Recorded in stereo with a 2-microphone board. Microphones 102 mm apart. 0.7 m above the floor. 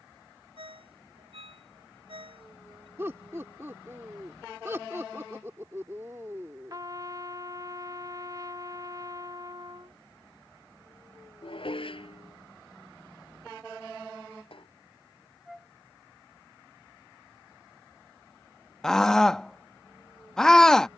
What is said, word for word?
Ah! Ah!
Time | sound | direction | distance
0.6 | a ringtone | 75° right (ahead or behind) | ?
3.0 | laughter | 25° right (ahead or behind) | ?
6.7 | a trumpet | 40° right (ahead or behind) | ?
11.4 | dishes clattering | 65° left (ahead or behind) | ?
15.4 | a flute | 5° right (ahead or behind) | ?
18.8 | a scream | 5° left (ahead or behind) | ?